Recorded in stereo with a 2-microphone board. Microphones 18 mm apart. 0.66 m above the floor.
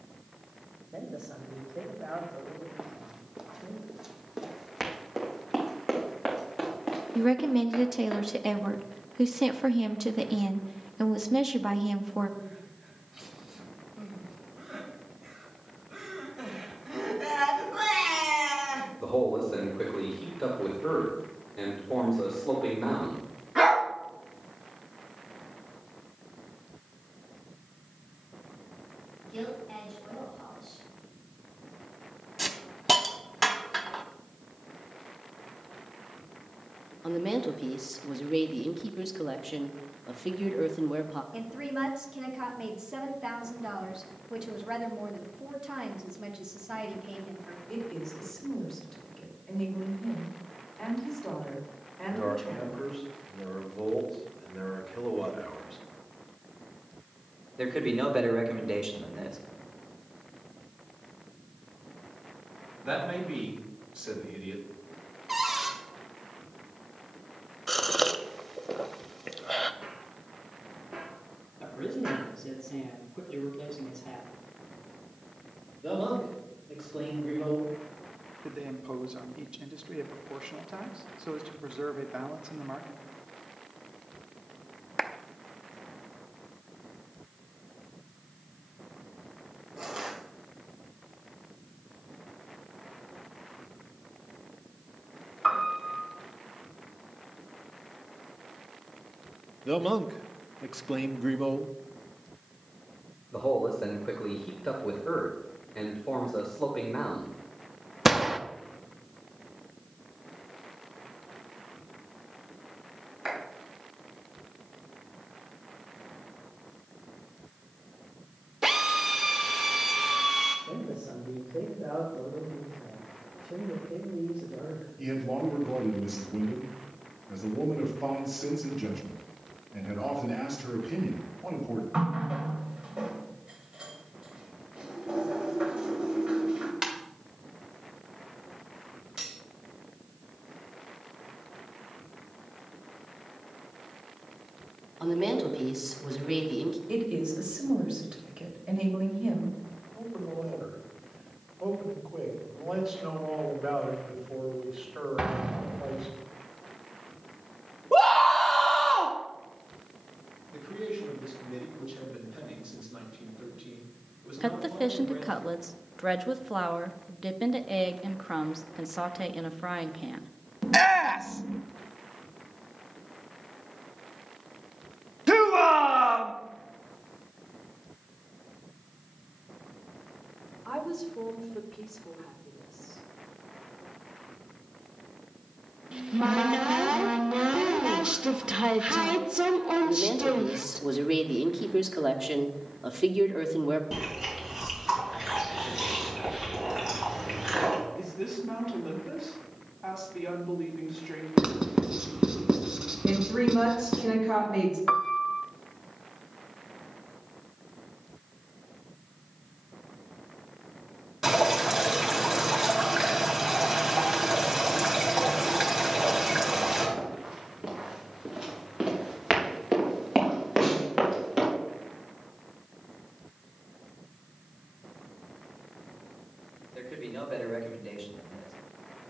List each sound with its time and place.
0.9 s a man speaking: 55° right (ahead or behind), 2.5 m
2.8 s running footsteps: 45° right (ahead or behind), 1.5 m; by 8.2 s 5° right (ahead or behind), 4 m
7.2 s a woman speaking: 15° right (ahead or behind), 0.9 m
12.4 s crying: 35° right (ahead or behind), 3 m
19.0 s a man speaking: 15° left (ahead or behind), 2.5 m
23.6 s a dog barking: 30° right (ahead or behind), 4.5 m
29.2 s a woman speaking: 15° left (ahead or behind), 5.5 m
32.4 s a hiss: 5° right (ahead or behind), 0.9 m
37.0 s a woman speaking: 10° right (ahead or behind), 0.7 m
41.3 s a woman speaking: 45° right (ahead or behind), 1.5 m
47.7 s a woman speaking: 10° left (ahead or behind), 4.5 m
52.1 s a man speaking: 5° left (ahead or behind), 2 m
57.6 s a man speaking: 40° right (ahead or behind), 1.8 m
62.8 s a man speaking: 75° right (ahead or behind), 5 m
65.3 s a cupboard door: 15° right (ahead or behind), 3 m
67.7 s a gasp: 5° left (ahead or behind), 0.6 m
69.8 s footsteps: 60° right (ahead or behind), 3.5 m; by 72.3 s 40° right (ahead or behind), 2.5 m
71.6 s a man speaking: 30° left (ahead or behind), 5.5 m
75.8 s a man speaking: 10° right (ahead or behind), 3.5 m
78.4 s a man speaking: 60° right (ahead or behind), 1.2 m
85.0 s a clap: 15° left (ahead or behind), 0.6 m
89.8 s crushing: 40° right (ahead or behind), 3 m
95.4 s a piano: 5° left (ahead or behind), 4.5 m
99.7 s a man speaking: 10° right (ahead or behind), 0.6 m
103.3 s a man speaking: 25° left (ahead or behind), 1.8 m
108.0 s a gunshot: 15° right (ahead or behind), 0.7 m
113.2 s a clap: 30° right (ahead or behind), 5.5 m
118.6 s a drill: 25° right (ahead or behind), 1.8 m
120.7 s a man speaking: 85° right, 7 m
125.0 s a man speaking: 10° right (ahead or behind), 1.6 m
131.9 s a running tap: 70° right (ahead or behind), 1.9 m
136.8 s a ringtone: 25° right (ahead or behind), 2 m
139.2 s cutlery clinking: 30° right (ahead or behind), 1.7 m
145.0 s a woman speaking: 15° right (ahead or behind), 2.5 m
146.9 s a woman speaking: 60° right (ahead or behind), 3.5 m
149.9 s a man speaking: 35° right (ahead or behind), 4 m
155.2 s an explosion: 60° right (ahead or behind), 1.2 m
157.9 s a scream: 15° left (ahead or behind), 1.4 m
160.5 s a man speaking: 65° right (ahead or behind), 7 m
164.4 s a woman speaking: 15° right (ahead or behind), 0.6 m
170.6 s a shout: centre (ahead or behind), 0.5 m
175.3 s a shout: 30° right (ahead or behind), 1.1 m
180.7 s a woman speaking: 5° left (ahead or behind), 2.5 m
185.9 s a cupboard door: 60° right (ahead or behind), 0.8 m
189.8 s a woman speaking: 25° right (ahead or behind), 1.2 m
193.9 s chewing: 30° right (ahead or behind), 4.5 m
198.0 s a woman speaking: 20° right (ahead or behind), 4.5 m
201.4 s writing: 45° right (ahead or behind), 1.2 m
203.1 s a woman speaking: 40° right (ahead or behind), 5.5 m
204.9 s a piano: 40° left (ahead or behind), 0.5 m
211.2 s dripping: 35° right (ahead or behind), 3.5 m
217.0 s running footsteps: 55° right (ahead or behind), 3.5 m; by 221.5 s 20° right (ahead or behind), 6 m
220.6 s a snare drum: 5° right (ahead or behind), 6.5 m
226.7 s a man speaking: 15° right (ahead or behind), 3.5 m